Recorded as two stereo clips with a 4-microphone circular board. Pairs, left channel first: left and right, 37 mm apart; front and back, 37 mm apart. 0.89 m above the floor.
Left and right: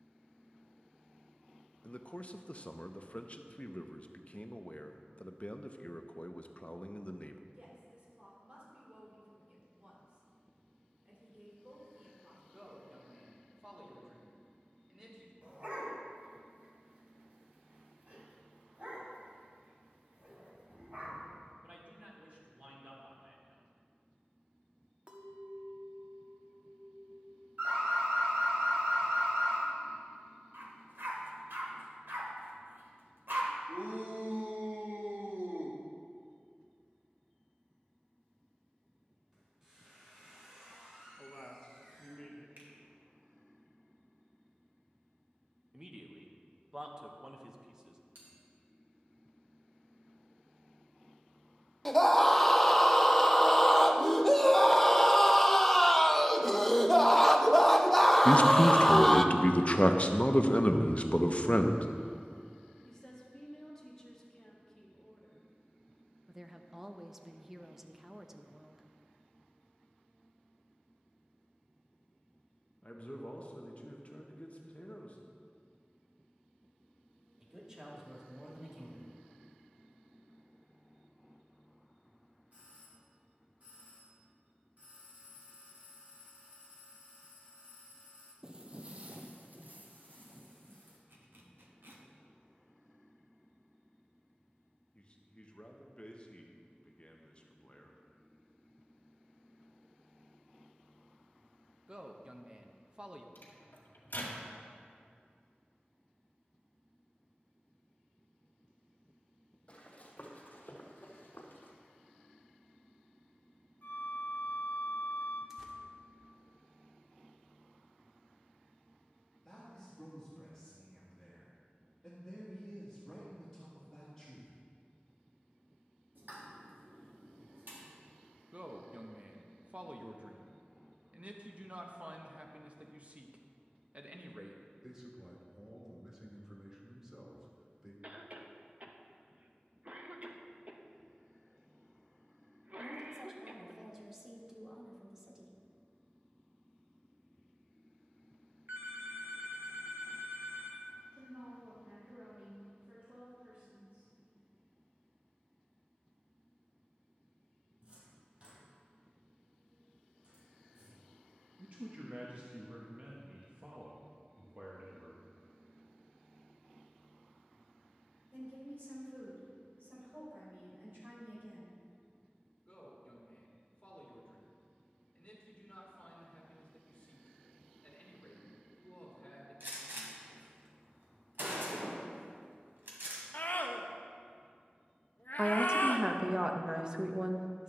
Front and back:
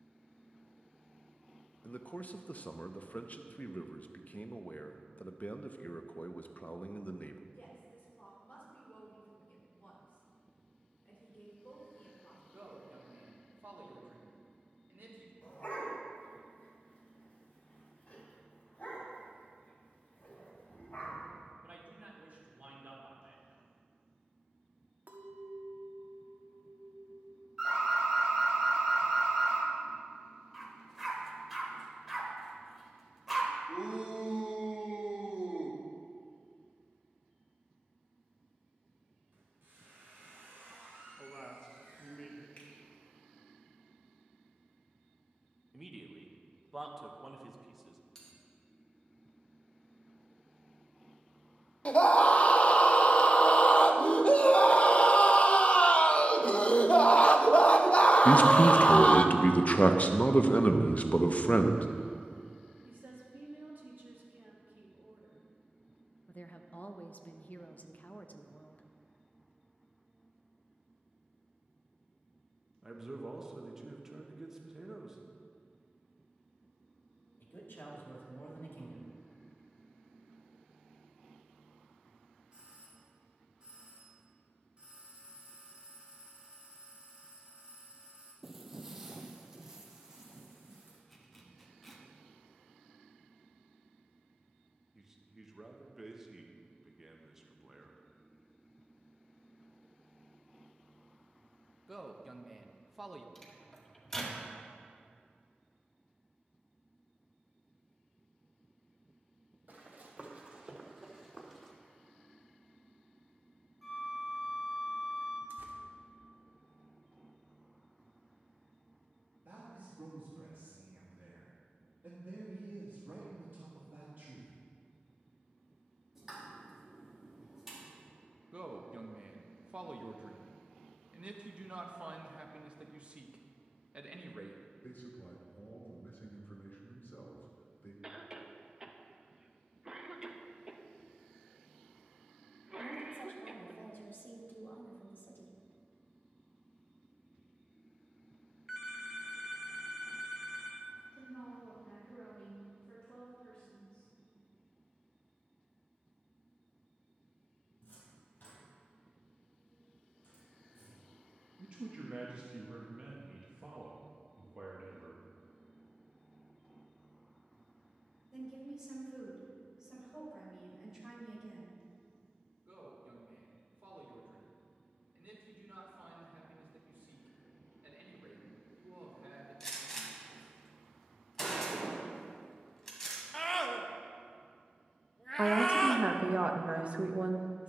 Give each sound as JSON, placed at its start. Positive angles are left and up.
{"t": 1.8, "sound": "a man speaking", "azimuth_deg": 40, "distance_m": 0.5}
{"t": 7.5, "sound": "a woman speaking", "azimuth_deg": -45, "distance_m": 2.5}
{"t": 12.5, "sound": "a man speaking", "azimuth_deg": -160, "distance_m": 1.9}
{"t": 15.4, "sound": "a dog barking", "azimuth_deg": -50, "distance_m": 2.0}
{"t": 21.6, "sound": "a man speaking", "azimuth_deg": -135, "distance_m": 1.9}
{"t": 25.1, "sound": "a clink", "azimuth_deg": -145, "distance_m": 0.8}
{"t": 27.6, "sound": "an alarm", "azimuth_deg": -100, "distance_m": 3.5}
{"t": 30.5, "sound": "a dog barking", "azimuth_deg": -95, "distance_m": 1.2}
{"t": 33.7, "sound": "a shout", "azimuth_deg": -120, "distance_m": 1.4}
{"t": 39.3, "sound": "a squeak", "azimuth_deg": -160, "distance_m": 3.0}
{"t": 41.2, "sound": "a man speaking", "azimuth_deg": 65, "distance_m": 0.9}
{"t": 42.6, "sound": "a finger snap", "azimuth_deg": -55, "distance_m": 1.6}
{"t": 45.7, "sound": "a man speaking", "azimuth_deg": -105, "distance_m": 0.7}
{"t": 48.1, "sound": "a bell", "azimuth_deg": -75, "distance_m": 1.9}
{"t": 51.9, "sound": "a scream", "azimuth_deg": 15, "distance_m": 0.5}
{"t": 58.2, "sound": "a man speaking", "azimuth_deg": 40, "distance_m": 0.6}
{"t": 62.8, "sound": "a woman speaking", "azimuth_deg": 165, "distance_m": 1.5}
{"t": 66.3, "sound": "a woman speaking", "azimuth_deg": -10, "distance_m": 0.5}
{"t": 72.8, "sound": "a man speaking", "azimuth_deg": 105, "distance_m": 0.8}
{"t": 77.4, "sound": "a man speaking", "azimuth_deg": -15, "distance_m": 1.7}
{"t": 82.5, "sound": "a doorbell", "azimuth_deg": -125, "distance_m": 2.0}
{"t": 88.4, "sound": "footsteps", "azimuth_deg": -110, "distance_m": 0.9}
{"t": 91.1, "sound": "a zipper", "azimuth_deg": -90, "distance_m": 0.9}
{"t": 95.0, "sound": "a man speaking", "azimuth_deg": 110, "distance_m": 0.8}
{"t": 101.9, "sound": "a man speaking", "azimuth_deg": -100, "distance_m": 0.6}
{"t": 103.3, "sound": "a microwave", "azimuth_deg": 75, "distance_m": 1.6}
{"t": 109.7, "sound": "running footsteps", "azimuth_deg": 150, "distance_m": 1.8}
{"t": 113.8, "sound": "a flute", "azimuth_deg": 90, "distance_m": 1.8}
{"t": 115.5, "sound": "tearing paper", "azimuth_deg": -165, "distance_m": 1.2}
{"t": 119.5, "sound": "a man speaking", "azimuth_deg": 180, "distance_m": 1.7}
{"t": 126.2, "sound": "a pop", "azimuth_deg": -105, "distance_m": 2.0}
{"t": 128.5, "sound": "a man speaking", "azimuth_deg": -130, "distance_m": 0.6}
{"t": 134.8, "sound": "a man speaking", "azimuth_deg": -20, "distance_m": 1.6}
{"t": 138.0, "sound": "a cough", "azimuth_deg": -120, "distance_m": 0.8}
{"t": 142.8, "sound": "a woman speaking", "azimuth_deg": -15, "distance_m": 1.5}
{"t": 148.7, "sound": "a phone ringing", "azimuth_deg": -90, "distance_m": 1.1}
{"t": 151.1, "sound": "a woman speaking", "azimuth_deg": -55, "distance_m": 1.5}
{"t": 157.8, "sound": "a cupboard door", "azimuth_deg": -40, "distance_m": 3.5}
{"t": 161.6, "sound": "a man speaking", "azimuth_deg": -130, "distance_m": 0.9}
{"t": 168.3, "sound": "a woman speaking", "azimuth_deg": -105, "distance_m": 3.0}
{"t": 172.7, "sound": "a man speaking", "azimuth_deg": 155, "distance_m": 1.6}
{"t": 179.6, "sound": "a gunshot", "azimuth_deg": -80, "distance_m": 1.7}
{"t": 183.3, "sound": "a scream", "azimuth_deg": 75, "distance_m": 0.8}
{"t": 185.4, "sound": "a woman speaking", "azimuth_deg": -145, "distance_m": 0.6}